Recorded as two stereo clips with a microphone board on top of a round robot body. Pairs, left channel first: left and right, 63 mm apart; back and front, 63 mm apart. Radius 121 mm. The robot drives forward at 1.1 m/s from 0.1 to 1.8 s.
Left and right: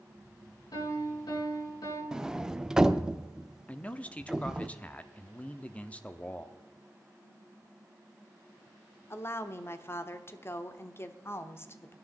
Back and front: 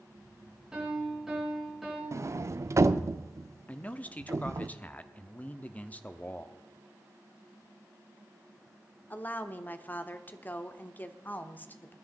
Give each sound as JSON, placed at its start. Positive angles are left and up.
{"t": 0.7, "sound": "a piano", "azimuth_deg": 75, "distance_m": 7.5}
{"t": 2.1, "sound": "a sliding door", "azimuth_deg": -15, "distance_m": 0.7}
{"t": 3.7, "sound": "a man speaking", "azimuth_deg": 135, "distance_m": 0.9}
{"t": 9.1, "sound": "a woman speaking", "azimuth_deg": 125, "distance_m": 1.1}